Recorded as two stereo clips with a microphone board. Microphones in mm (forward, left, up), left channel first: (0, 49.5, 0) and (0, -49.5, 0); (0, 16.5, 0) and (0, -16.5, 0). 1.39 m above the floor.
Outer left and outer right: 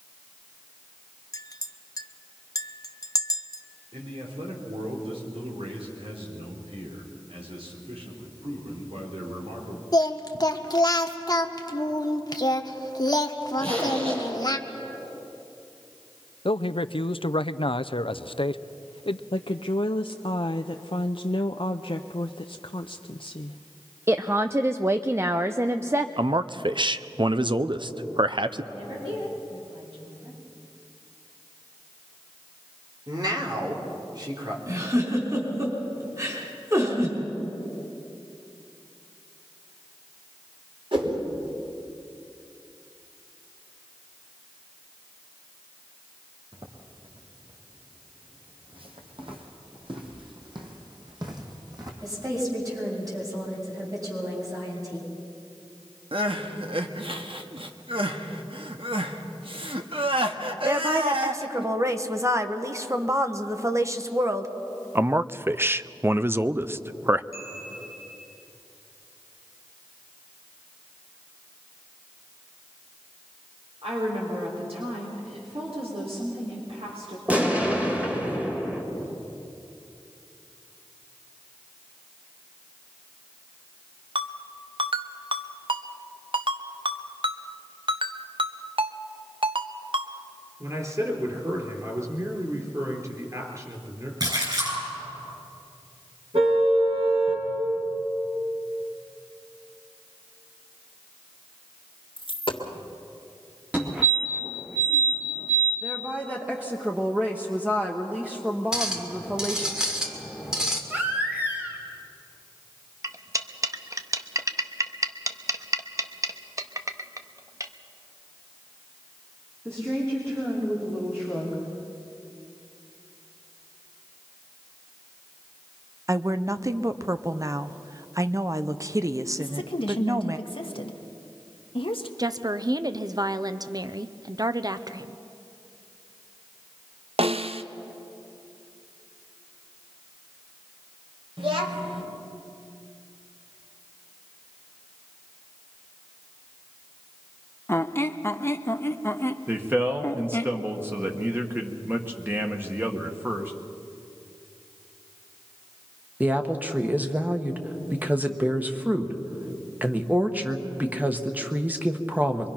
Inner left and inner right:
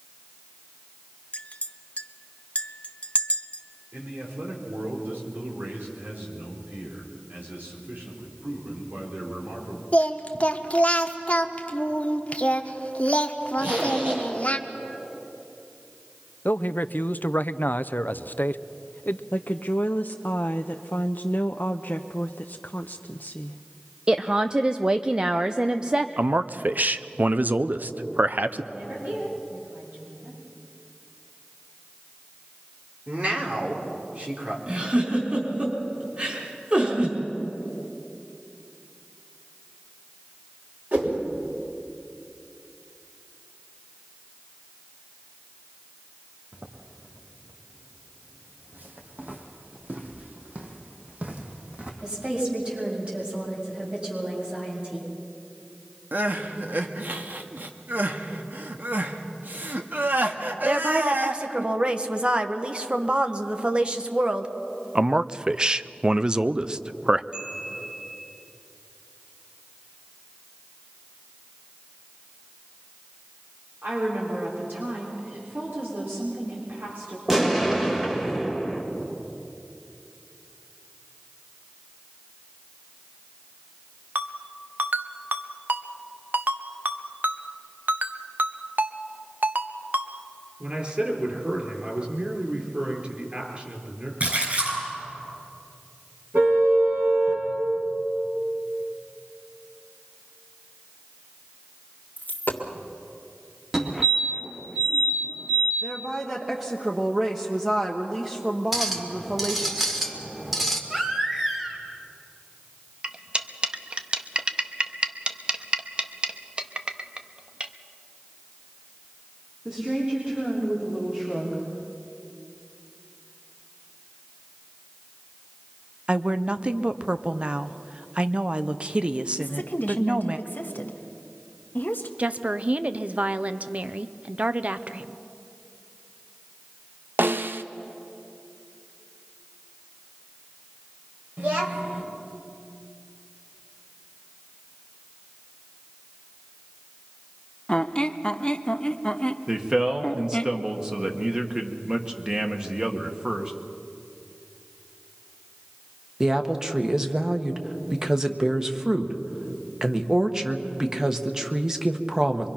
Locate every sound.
1.3 s a clink: 40° left (ahead or behind), 0.8 m
3.9 s a man speaking: 70° right (ahead or behind), 4.5 m
9.9 s singing: 40° left (ahead or behind), 1.1 m
13.6 s a zipper: 70° right (ahead or behind), 7 m
16.4 s a man speaking: 65° left (ahead or behind), 0.5 m
19.3 s a woman speaking: 60° left (ahead or behind), 0.6 m
24.1 s a woman speaking: 25° right (ahead or behind), 0.5 m
26.2 s a man speaking: 55° right (ahead or behind), 0.7 m
28.7 s a woman speaking: 70° right (ahead or behind), 8.5 m
33.1 s a man speaking: 45° right (ahead or behind), 3.5 m
34.7 s a giggle: 35° right (ahead or behind), 4 m
40.9 s a whoosh: 65° right (ahead or behind), 3.5 m
46.5 s footsteps: 60° right (ahead or behind), 3.5 m; by 51.9 s 45° right (ahead or behind), 3 m
52.0 s a woman speaking: 35° right (ahead or behind), 7 m
56.1 s crying: 65° right (ahead or behind), 1.2 m
60.6 s a woman speaking: 30° right (ahead or behind), 1.2 m
65.0 s a man speaking: 25° right (ahead or behind), 0.5 m
67.3 s a chime: 30° right (ahead or behind), 8 m
73.8 s a woman speaking: 80° right, 3.5 m
77.3 s an explosion: 15° right (ahead or behind), 2.5 m
84.2 s a ringtone: 60° right (ahead or behind), 0.9 m
90.6 s a man speaking: 35° right (ahead or behind), 4 m
94.2 s a splash: 45° right (ahead or behind), 7.5 m
96.3 s a car horn: 65° right (ahead or behind), 5 m
102.2 s a dropped coin: 60° left (ahead or behind), 1.7 m
103.7 s a fire alarm: 15° right (ahead or behind), 3.5 m
105.8 s a woman speaking: 15° right (ahead or behind), 1.1 m
108.7 s a clink: 5° right (ahead or behind), 2 m
110.9 s a baby crying: 20° right (ahead or behind), 2.5 m
113.0 s cutlery clinking: 35° right (ahead or behind), 0.9 m
119.7 s a woman speaking: 25° right (ahead or behind), 4 m
126.1 s a woman speaking: 35° right (ahead or behind), 0.6 m
129.4 s a woman speaking: 65° left (ahead or behind), 1.4 m
132.2 s a woman speaking: 40° right (ahead or behind), 0.7 m
137.2 s a snare drum: 80° right, 0.6 m
141.4 s a child speaking: 65° right (ahead or behind), 3.5 m
147.7 s a squeak: 25° left (ahead or behind), 0.6 m
149.5 s a man speaking: 20° right (ahead or behind), 1.5 m
156.2 s a woman speaking: 15° right (ahead or behind), 1.2 m